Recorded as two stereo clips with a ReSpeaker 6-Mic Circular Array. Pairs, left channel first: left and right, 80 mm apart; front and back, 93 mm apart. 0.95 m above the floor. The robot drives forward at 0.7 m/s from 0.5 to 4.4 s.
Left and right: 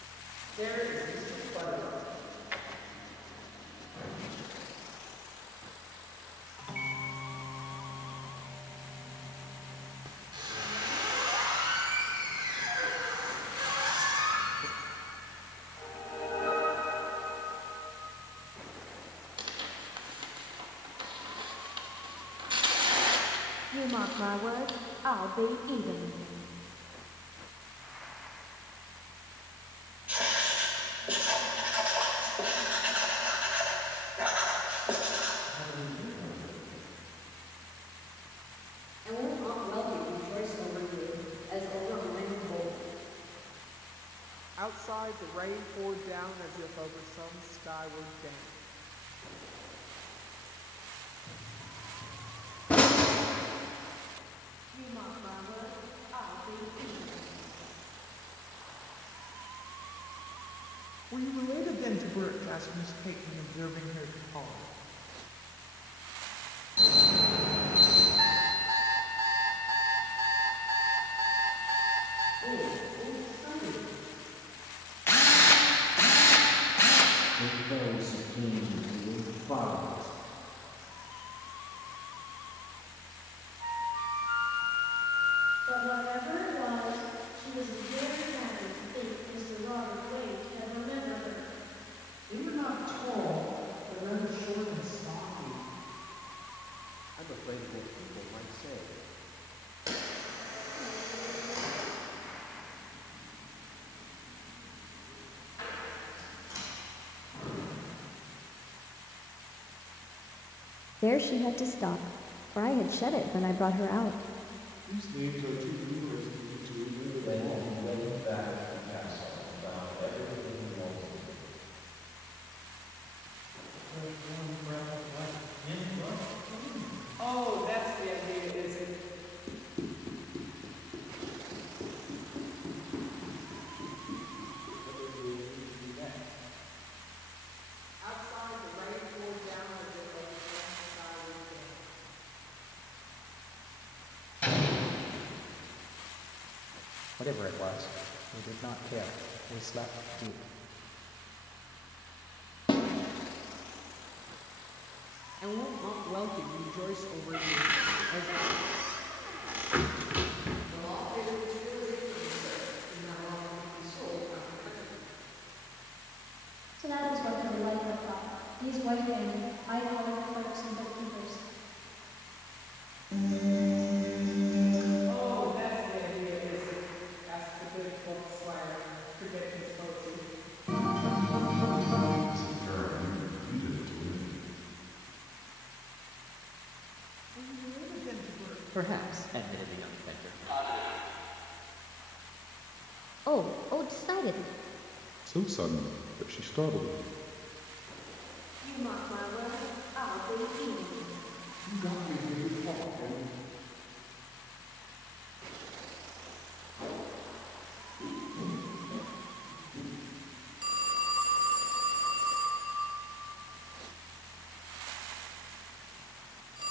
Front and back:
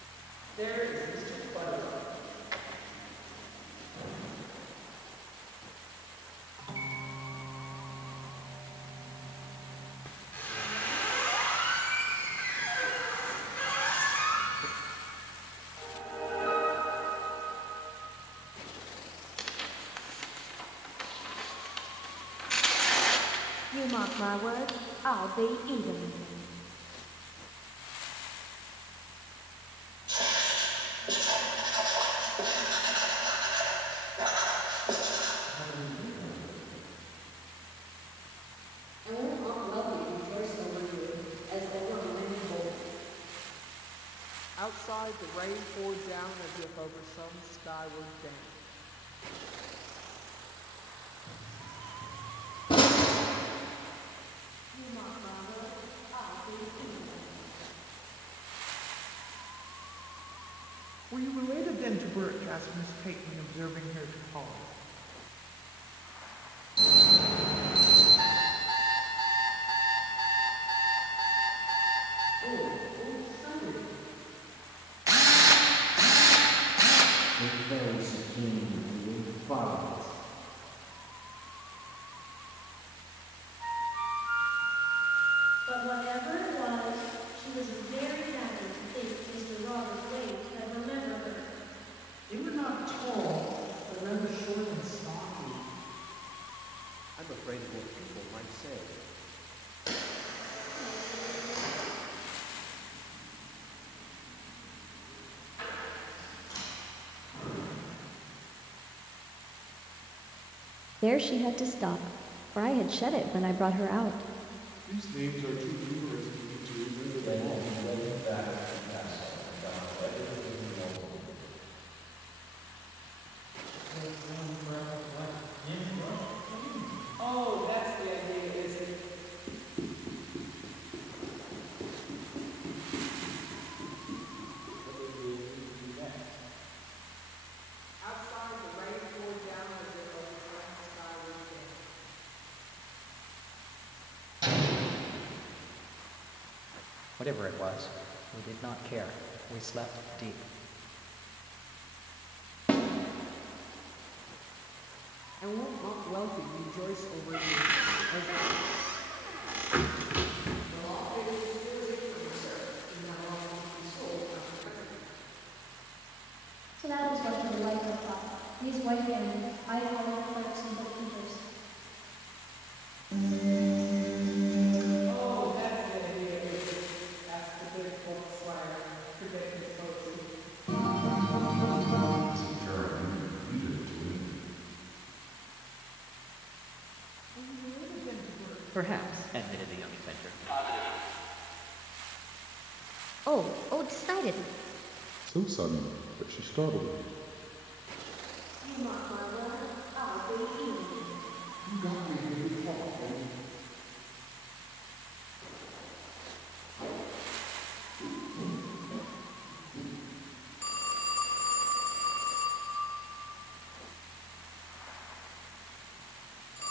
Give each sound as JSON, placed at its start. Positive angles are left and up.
{"t": 0.6, "sound": "a woman speaking", "azimuth_deg": -125, "distance_m": 3.0}
{"t": 2.5, "sound": "a drawer", "azimuth_deg": -145, "distance_m": 0.6}
{"t": 6.6, "sound": "a microwave", "azimuth_deg": -160, "distance_m": 0.8}
{"t": 10.1, "sound": "a squeak", "azimuth_deg": -70, "distance_m": 0.9}
{"t": 15.8, "sound": "a whoosh", "azimuth_deg": 75, "distance_m": 3.0}
{"t": 19.4, "sound": "tearing paper", "azimuth_deg": -85, "distance_m": 0.8}
{"t": 23.7, "sound": "a woman speaking", "azimuth_deg": -60, "distance_m": 0.7}
{"t": 30.1, "sound": "writing", "azimuth_deg": -155, "distance_m": 1.3}
{"t": 35.5, "sound": "a man speaking", "azimuth_deg": -10, "distance_m": 4.0}
{"t": 39.0, "sound": "a woman speaking", "azimuth_deg": -165, "distance_m": 2.5}
{"t": 44.6, "sound": "a woman speaking", "azimuth_deg": -45, "distance_m": 0.6}
{"t": 51.3, "sound": "a pop", "azimuth_deg": 20, "distance_m": 1.1}
{"t": 54.7, "sound": "a woman speaking", "azimuth_deg": -20, "distance_m": 1.8}
{"t": 61.1, "sound": "a woman speaking", "azimuth_deg": 120, "distance_m": 0.9}
{"t": 66.8, "sound": "an alarm", "azimuth_deg": -30, "distance_m": 3.0}
{"t": 68.2, "sound": "an alarm clock", "azimuth_deg": -140, "distance_m": 1.0}
{"t": 72.4, "sound": "a woman speaking", "azimuth_deg": -120, "distance_m": 2.5}
{"t": 75.1, "sound": "a drill", "azimuth_deg": 140, "distance_m": 1.1}
{"t": 77.3, "sound": "a man speaking", "azimuth_deg": 55, "distance_m": 1.3}
{"t": 83.6, "sound": "a flute", "azimuth_deg": -105, "distance_m": 0.8}
{"t": 85.7, "sound": "a woman speaking", "azimuth_deg": -90, "distance_m": 3.5}
{"t": 92.3, "sound": "a woman speaking", "azimuth_deg": -95, "distance_m": 3.5}
{"t": 97.2, "sound": "a man speaking", "azimuth_deg": 95, "distance_m": 1.2}
{"t": 99.9, "sound": "a camera shutter", "azimuth_deg": -45, "distance_m": 3.0}
{"t": 105.6, "sound": "a drawer", "azimuth_deg": 45, "distance_m": 4.5}
{"t": 111.0, "sound": "a woman speaking", "azimuth_deg": 105, "distance_m": 0.5}
{"t": 114.9, "sound": "a man speaking", "azimuth_deg": -95, "distance_m": 1.7}
{"t": 117.2, "sound": "a man speaking", "azimuth_deg": 35, "distance_m": 4.5}
{"t": 123.8, "sound": "a man speaking", "azimuth_deg": -20, "distance_m": 3.5}
{"t": 127.2, "sound": "a woman speaking", "azimuth_deg": -170, "distance_m": 2.0}
{"t": 129.5, "sound": "running footsteps", "azimuth_deg": -110, "distance_m": 1.4}
{"t": 134.8, "sound": "a man speaking", "azimuth_deg": 145, "distance_m": 2.0}
{"t": 138.0, "sound": "a woman speaking", "azimuth_deg": -55, "distance_m": 2.5}
{"t": 144.4, "sound": "an explosion", "azimuth_deg": 160, "distance_m": 1.4}
{"t": 147.2, "sound": "a man speaking", "azimuth_deg": 80, "distance_m": 0.7}
{"t": 152.7, "sound": "a snare drum", "azimuth_deg": 75, "distance_m": 1.1}
{"t": 155.4, "sound": "a woman speaking", "azimuth_deg": -5, "distance_m": 0.8}
{"t": 157.3, "sound": "a cupboard door", "azimuth_deg": -135, "distance_m": 0.6}
{"t": 160.7, "sound": "a man speaking", "azimuth_deg": -15, "distance_m": 4.0}
{"t": 166.8, "sound": "a woman speaking", "azimuth_deg": -120, "distance_m": 2.5}
{"t": 173.1, "sound": "a guitar", "azimuth_deg": -135, "distance_m": 2.0}
{"t": 175.1, "sound": "a woman speaking", "azimuth_deg": -145, "distance_m": 1.7}
{"t": 180.7, "sound": "a guitar", "azimuth_deg": -10, "distance_m": 1.7}
{"t": 182.3, "sound": "a man speaking", "azimuth_deg": 125, "distance_m": 2.0}
{"t": 187.3, "sound": "a woman speaking", "azimuth_deg": -5, "distance_m": 1.4}
{"t": 188.8, "sound": "a man speaking", "azimuth_deg": -110, "distance_m": 0.8}
{"t": 190.5, "sound": "a man speaking", "azimuth_deg": -70, "distance_m": 2.0}
{"t": 193.3, "sound": "a woman speaking", "azimuth_deg": 90, "distance_m": 0.5}
{"t": 195.3, "sound": "a man speaking", "azimuth_deg": -170, "distance_m": 0.5}
{"t": 198.6, "sound": "a woman speaking", "azimuth_deg": 160, "distance_m": 2.5}
{"t": 201.7, "sound": "a man speaking", "azimuth_deg": 150, "distance_m": 1.9}
{"t": 206.8, "sound": "tape being pulled", "azimuth_deg": -45, "distance_m": 4.5}
{"t": 208.9, "sound": "a snare drum", "azimuth_deg": -85, "distance_m": 3.5}
{"t": 210.6, "sound": "a phone ringing", "azimuth_deg": -65, "distance_m": 0.9}